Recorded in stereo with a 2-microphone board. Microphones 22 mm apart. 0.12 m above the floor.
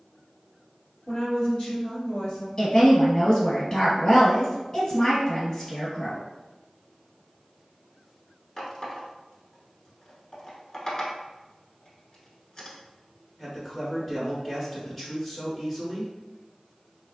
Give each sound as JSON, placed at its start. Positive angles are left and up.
{"t": 1.1, "sound": "a woman speaking", "side_deg": 50, "distance_m": 1.9}
{"t": 2.6, "sound": "a woman speaking", "side_deg": 25, "distance_m": 1.8}
{"t": 8.6, "sound": "a running tap", "side_deg": 30, "distance_m": 1.0}
{"t": 13.4, "sound": "a man speaking", "side_deg": 20, "distance_m": 1.3}